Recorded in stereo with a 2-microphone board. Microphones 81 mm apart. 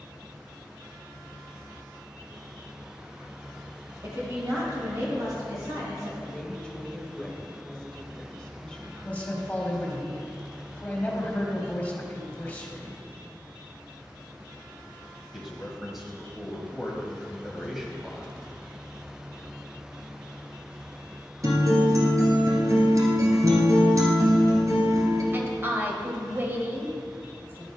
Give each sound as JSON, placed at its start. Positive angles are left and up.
{"t": 4.0, "sound": "a woman speaking", "side_deg": -40, "distance_m": 2.0}
{"t": 6.3, "sound": "a woman speaking", "side_deg": 10, "distance_m": 1.1}
{"t": 9.0, "sound": "a man speaking", "side_deg": 20, "distance_m": 1.7}
{"t": 15.3, "sound": "a man speaking", "side_deg": -5, "distance_m": 1.6}
{"t": 21.4, "sound": "a guitar", "side_deg": -40, "distance_m": 1.8}
{"t": 25.3, "sound": "a woman speaking", "side_deg": -25, "distance_m": 1.3}